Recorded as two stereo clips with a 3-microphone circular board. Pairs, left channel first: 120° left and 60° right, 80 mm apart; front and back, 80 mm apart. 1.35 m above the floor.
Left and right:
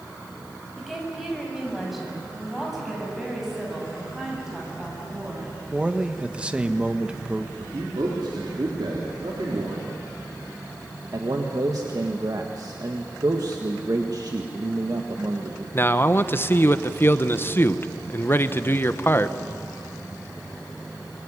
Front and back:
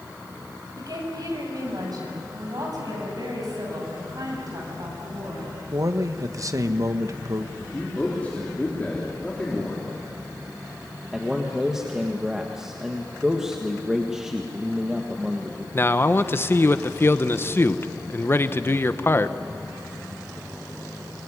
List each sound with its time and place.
0.8 s a woman speaking: 155° right, 7 m; by 5.6 s 140° right, 9 m
5.7 s a man speaking: 135° right, 1.2 m
7.6 s a man speaking: 70° right, 4 m
11.1 s a man speaking: 95° right, 1.7 m
15.7 s a man speaking: 60° left, 1.0 m